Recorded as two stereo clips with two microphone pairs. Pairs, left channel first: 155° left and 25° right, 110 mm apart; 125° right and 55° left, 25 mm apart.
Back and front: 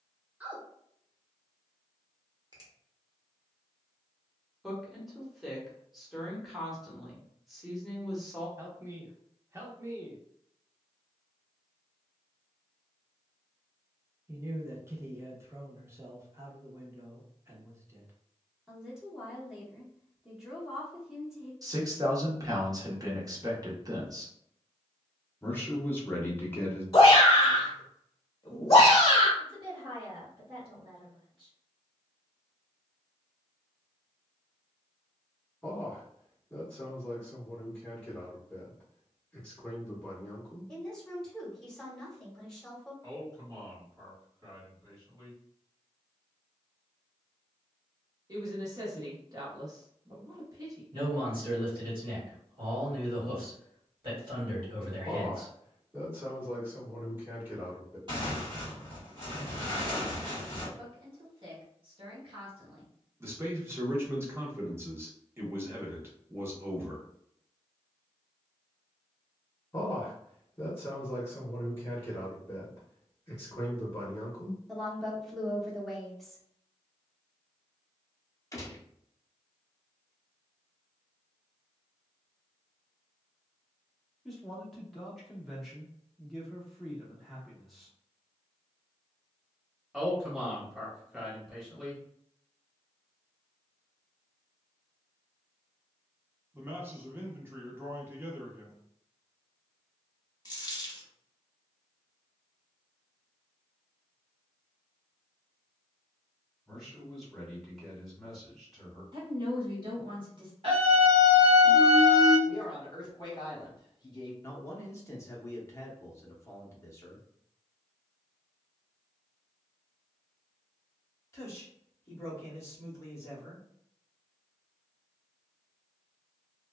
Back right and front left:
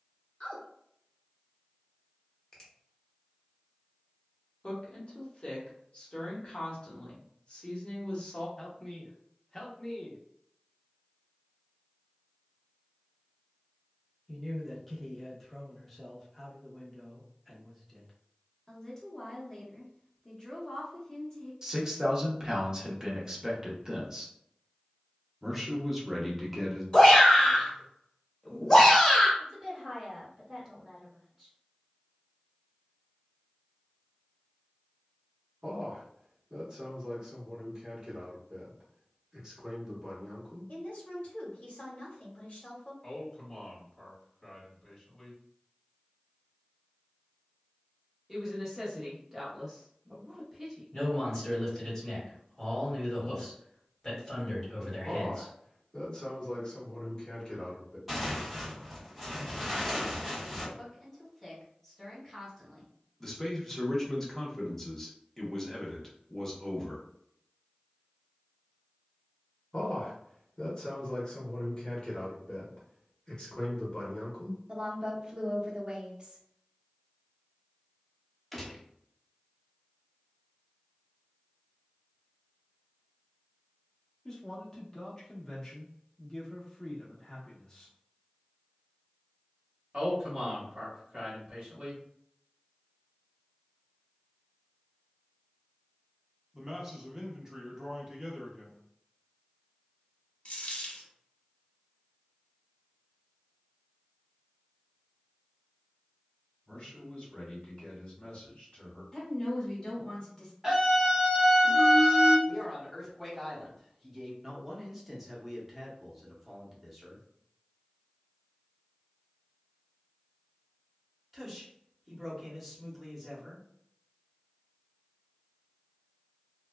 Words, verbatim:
Cook until thick, stirring constantly, seasoning with salt. Help me! Help me! He knew that Kitty had thrown herself out of the window and was dead. A little while later they drove off with him to his. Six thousand pounds had been expected thence. Mercer was ready to get his. It's a bit high up, but that don't matter much. "Ah, that sounds like someone who can't get out of bed," exclaimed the bunny uncle. In this room, too, he saw nothing but a shelf of. Oh, come on, Parker cried impatiently. It was a necessity, doubtless, but what a pity. No monster lifted its neck. All knew the hoofs that thundered over their heads. "Ah, that sounds like someone who can't get out of bed." Cook until thick, stirring constantly. The space of Sir Richmond's confidences, it was evident, was over. "Ah, that sounds like someone who can't get out of bed," exclaimed the bunny uncle. The longboat flew over the waves. Just wanted to dodge convention and give her freedom and happiness. Oh, come on, Parker cried impatiently. The masses of infantry are drawing together again. Mercer was ready to get his message to her. Heaven knows we don't want to dis- We are on Earthquake Island. He gave. Not one instance have we of tadpoles that have fallen to this earth. Tush! He broke in as smoothly as ever.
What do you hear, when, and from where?
0.4 s a woman speaking: 100° right, 0.9 m
2.5 s a finger snap: 70° right, 0.8 m
4.6 s a woman speaking: 115° right, 1.0 m
8.6 s a man speaking: 75° right, 0.8 m
14.3 s a man speaking: 40° right, 0.7 m
18.7 s a woman speaking: 105° right, 0.8 m
21.6 s a man speaking: 5° left, 0.8 m
25.4 s a man speaking: 135° left, 0.7 m
26.9 s a shout: 175° right, 0.8 m
29.4 s a woman speaking: 10° right, 1.5 m
35.6 s a man speaking: 85° left, 0.9 m
40.7 s a woman speaking: 120° right, 1.0 m
43.0 s a man speaking: 65° right, 1.6 m
48.3 s a woman speaking: 20° right, 1.0 m
50.9 s a man speaking: 50° right, 1.6 m
55.0 s a man speaking: 85° right, 1.3 m
58.1 s tearing paper: 35° right, 1.7 m
60.8 s a woman speaking: 40° right, 1.6 m
63.2 s a man speaking: 65° right, 0.7 m
69.7 s a man speaking: 165° right, 0.8 m
74.7 s a woman speaking: 70° left, 0.8 m
78.5 s a gunshot: 155° left, 0.6 m
84.2 s a man speaking: 120° right, 0.7 m
89.9 s a man speaking: 55° left, 1.3 m
96.5 s a man speaking: 20° left, 0.7 m
100.5 s a dropped coin: 155° right, 0.6 m
106.7 s a man speaking: 115° right, 1.6 m
109.1 s a woman speaking: 65° right, 1.2 m
110.6 s a scream: 15° right, 1.3 m
112.5 s a man speaking: 145° left, 1.0 m
114.4 s a man speaking: 135° left, 0.7 m
121.3 s a man speaking: 135° left, 1.0 m